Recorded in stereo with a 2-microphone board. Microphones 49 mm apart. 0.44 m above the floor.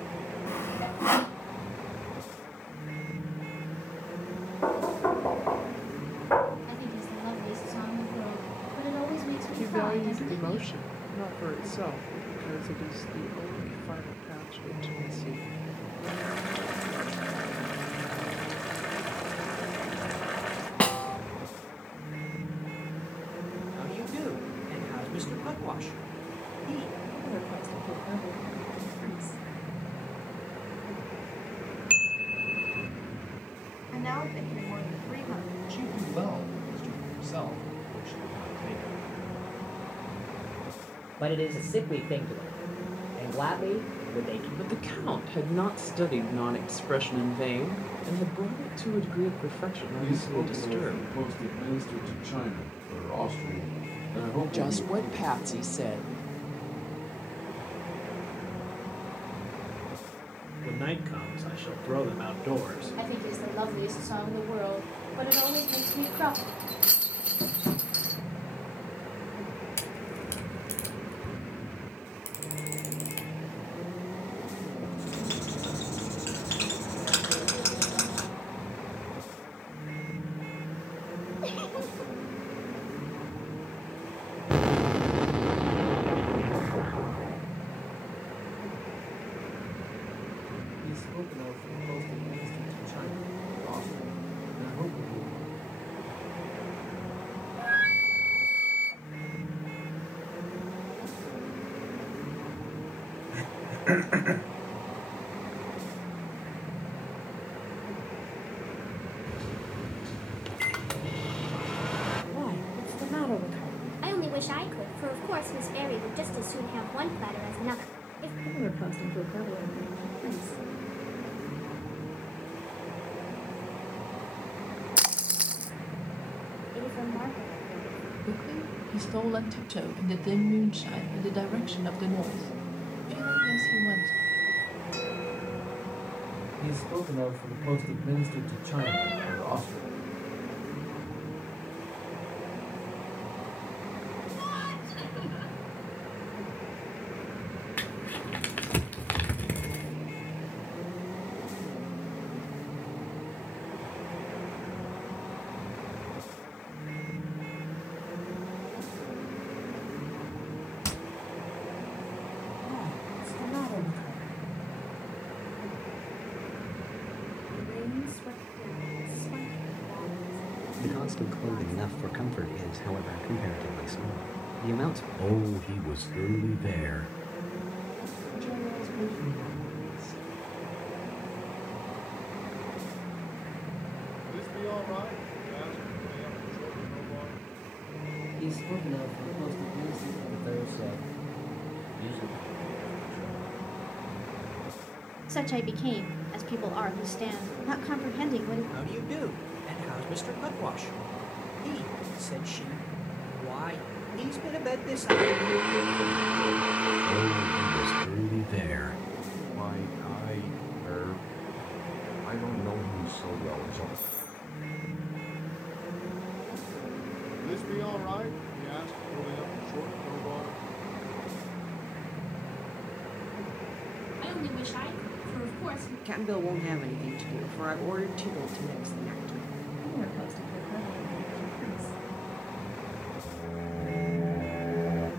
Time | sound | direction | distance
0.5 | sawing | 55° left (ahead or behind) | 1.2 m
4.6 | knocking | 45° left (ahead or behind) | 1.0 m
6.7 | a woman speaking | 70° left (ahead or behind) | 4 m
9.6 | a woman speaking | 15° left (ahead or behind) | 0.9 m
16.0 | boiling | 5° left (ahead or behind) | 2.5 m
20.8 | a snare drum | 25° left (ahead or behind) | 0.8 m
23.8 | a man speaking | 15° right (ahead or behind) | 1.5 m
27.1 | a woman speaking | 55° left (ahead or behind) | 1.5 m
31.9 | a chime | 20° right (ahead or behind) | 0.6 m
33.9 | a woman speaking | 20° left (ahead or behind) | 3.5 m
35.7 | a man speaking | 5° left (ahead or behind) | 3 m
41.2 | a man speaking | 30° left (ahead or behind) | 1.1 m
44.6 | a woman speaking | 20° left (ahead or behind) | 1.5 m
50.0 | a man speaking | 30° left (ahead or behind) | 3 m
54.5 | a woman speaking | 5° left (ahead or behind) | 0.9 m
60.6 | a man speaking | 10° right (ahead or behind) | 1.5 m
63.0 | a woman speaking | 65° right (ahead or behind) | 2.5 m
65.3 | a rattle | 25° right (ahead or behind) | 0.8 m
67.4 | tapping | 90° left | 2.5 m
69.8 | a camera shutter | 60° left (ahead or behind) | 1.3 m
74.8 | writing | 60° left (ahead or behind) | 4 m
81.4 | a giggle | 25° left (ahead or behind) | 0.6 m
84.5 | an explosion | 15° right (ahead or behind) | 0.9 m
90.8 | a man speaking | 65° right (ahead or behind) | 2.5 m
97.6 | a flute | 35° right (ahead or behind) | 0.9 m
103.3 | throat clearing | 50° right (ahead or behind) | 1.7 m
109.3 | a microwave | 15° left (ahead or behind) | 0.8 m
112.3 | a woman speaking | 25° left (ahead or behind) | 1.5 m
114.0 | a woman speaking | 40° right (ahead or behind) | 1.6 m
118.5 | a woman speaking | 45° left (ahead or behind) | 1.2 m
125.0 | a splash | 25° right (ahead or behind) | 0.5 m
126.8 | a woman speaking | 25° left (ahead or behind) | 0.8 m
128.3 | a woman speaking | 15° right (ahead or behind) | 2.5 m
133.1 | a flute | 40° right (ahead or behind) | 1.5 m
134.9 | a bell | 45° left (ahead or behind) | 4 m
136.6 | a man speaking | 45° right (ahead or behind) | 2.5 m
138.8 | a cat meowing | 30° left (ahead or behind) | 2 m
144.2 | laughter | 30° left (ahead or behind) | 4 m
147.8 | crumpling | 35° left (ahead or behind) | 1.0 m
160.8 | hammering | 75° left (ahead or behind) | 3.5 m
162.7 | a woman speaking | 50° left (ahead or behind) | 3 m
167.5 | a woman speaking | 25° left (ahead or behind) | 1.7 m
170.8 | a man speaking | 15° left (ahead or behind) | 0.9 m
175.2 | a man speaking | 30° left (ahead or behind) | 0.9 m
178.3 | a woman speaking | 15° left (ahead or behind) | 3 m
184.2 | a man speaking | 15° left (ahead or behind) | 1.3 m
188.4 | a man speaking | 35° left (ahead or behind) | 3.5 m
190.2 | a man speaking | 40° right (ahead or behind) | 1.9 m
195.3 | a woman speaking | 15° left (ahead or behind) | 0.9 m
198.7 | a man speaking | 5° right (ahead or behind) | 1.3 m
205.1 | a blender | 25° right (ahead or behind) | 0.6 m
207.1 | a man speaking | 20° left (ahead or behind) | 0.9 m
209.5 | a man speaking | 40° left (ahead or behind) | 1.8 m
214.0 | a doorbell | 30° left (ahead or behind) | 1.9 m
217.4 | a man speaking | 10° left (ahead or behind) | 0.9 m
224.2 | a woman speaking | 35° left (ahead or behind) | 4 m
226.1 | a woman speaking | 25° right (ahead or behind) | 1.0 m
229.8 | a woman speaking | 30° left (ahead or behind) | 4.5 m
233.2 | singing | 70° left (ahead or behind) | 3 m